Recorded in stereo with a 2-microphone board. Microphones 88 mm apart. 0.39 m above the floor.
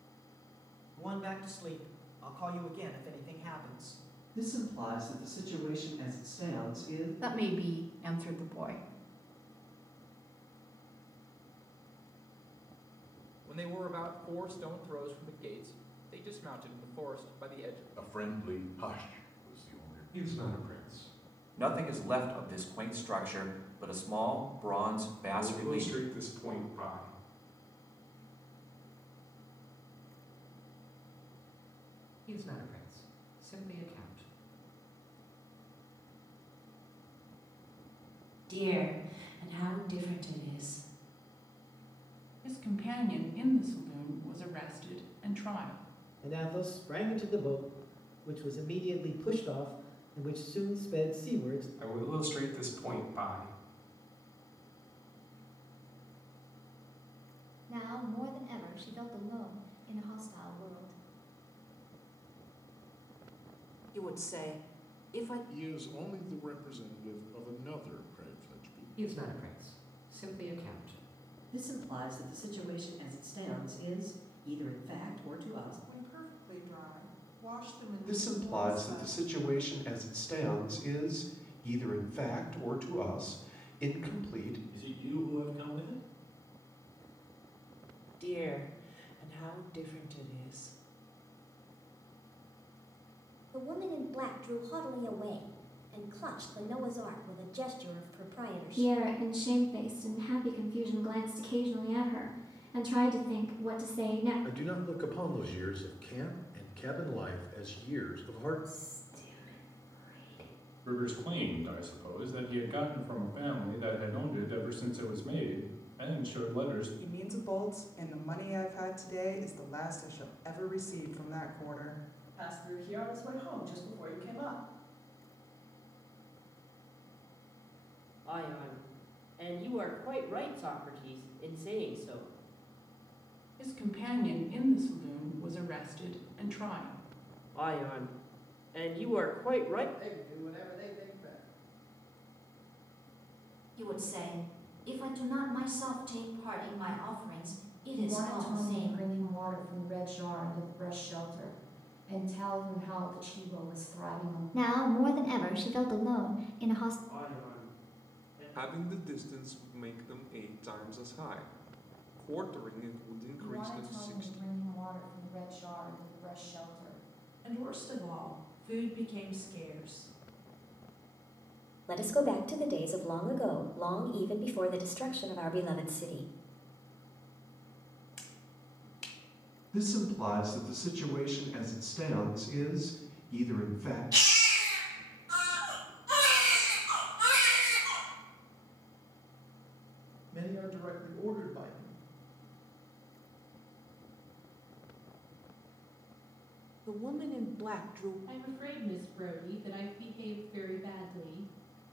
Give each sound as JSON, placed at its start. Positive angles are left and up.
{"t": 1.0, "sound": "a man speaking", "side_deg": 0, "distance_m": 2.0}
{"t": 4.3, "sound": "a man speaking", "side_deg": -50, "distance_m": 3.0}
{"t": 7.2, "sound": "a woman speaking", "side_deg": -20, "distance_m": 1.2}
{"t": 13.5, "sound": "a man speaking", "side_deg": -20, "distance_m": 0.9}
{"t": 18.0, "sound": "a man speaking", "side_deg": 15, "distance_m": 1.1}
{"t": 20.1, "sound": "a man speaking", "side_deg": -35, "distance_m": 3.0}
{"t": 21.6, "sound": "a man speaking", "side_deg": -20, "distance_m": 1.2}
{"t": 25.3, "sound": "a man speaking", "side_deg": -25, "distance_m": 3.5}
{"t": 32.3, "sound": "a man speaking", "side_deg": 10, "distance_m": 1.7}
{"t": 38.5, "sound": "a woman speaking", "side_deg": -65, "distance_m": 3.0}
{"t": 42.4, "sound": "a woman speaking", "side_deg": -10, "distance_m": 2.0}
{"t": 46.2, "sound": "a man speaking", "side_deg": 10, "distance_m": 1.4}
{"t": 51.8, "sound": "a man speaking", "side_deg": -25, "distance_m": 1.9}
{"t": 57.7, "sound": "a woman speaking", "side_deg": -40, "distance_m": 1.7}
{"t": 63.9, "sound": "a woman speaking", "side_deg": 35, "distance_m": 0.9}
{"t": 65.5, "sound": "a man speaking", "side_deg": 0, "distance_m": 0.9}
{"t": 69.0, "sound": "a man speaking", "side_deg": -20, "distance_m": 1.7}
{"t": 71.5, "sound": "a man speaking", "side_deg": -60, "distance_m": 2.5}
{"t": 75.9, "sound": "a woman speaking", "side_deg": -70, "distance_m": 2.0}
{"t": 78.1, "sound": "a man speaking", "side_deg": 10, "distance_m": 1.3}
{"t": 84.7, "sound": "a man speaking", "side_deg": -70, "distance_m": 3.0}
{"t": 88.2, "sound": "a woman speaking", "side_deg": 20, "distance_m": 0.9}
{"t": 93.5, "sound": "a woman speaking", "side_deg": -45, "distance_m": 1.5}
{"t": 98.8, "sound": "a woman speaking", "side_deg": -55, "distance_m": 3.5}
{"t": 104.4, "sound": "a man speaking", "side_deg": 10, "distance_m": 0.8}
{"t": 108.7, "sound": "whispering", "side_deg": -45, "distance_m": 3.0}
{"t": 110.8, "sound": "a man speaking", "side_deg": -60, "distance_m": 1.7}
{"t": 117.0, "sound": "a woman speaking", "side_deg": 35, "distance_m": 1.0}
{"t": 122.4, "sound": "a woman speaking", "side_deg": -30, "distance_m": 2.5}
{"t": 128.2, "sound": "a man speaking", "side_deg": -20, "distance_m": 1.4}
{"t": 133.6, "sound": "a woman speaking", "side_deg": -5, "distance_m": 1.6}
{"t": 137.6, "sound": "a man speaking", "side_deg": 10, "distance_m": 0.9}
{"t": 139.9, "sound": "a man speaking", "side_deg": -20, "distance_m": 2.5}
{"t": 143.8, "sound": "a woman speaking", "side_deg": -65, "distance_m": 2.5}
{"t": 148.0, "sound": "a woman speaking", "side_deg": -15, "distance_m": 4.0}
{"t": 154.5, "sound": "a woman speaking", "side_deg": 5, "distance_m": 0.8}
{"t": 157.1, "sound": "a man speaking", "side_deg": -25, "distance_m": 4.0}
{"t": 158.6, "sound": "a man speaking", "side_deg": -25, "distance_m": 0.8}
{"t": 163.4, "sound": "a woman speaking", "side_deg": -5, "distance_m": 1.9}
{"t": 167.4, "sound": "a woman speaking", "side_deg": -65, "distance_m": 3.0}
{"t": 171.9, "sound": "a woman speaking", "side_deg": 15, "distance_m": 1.1}
{"t": 178.2, "sound": "a finger snap", "side_deg": 5, "distance_m": 1.5}
{"t": 179.7, "sound": "a man speaking", "side_deg": -10, "distance_m": 3.5}
{"t": 184.1, "sound": "a baby crying", "side_deg": -45, "distance_m": 4.0}
{"t": 190.3, "sound": "a man speaking", "side_deg": -40, "distance_m": 2.0}
{"t": 196.9, "sound": "a woman speaking", "side_deg": -20, "distance_m": 0.8}
{"t": 198.3, "sound": "a woman speaking", "side_deg": -60, "distance_m": 2.5}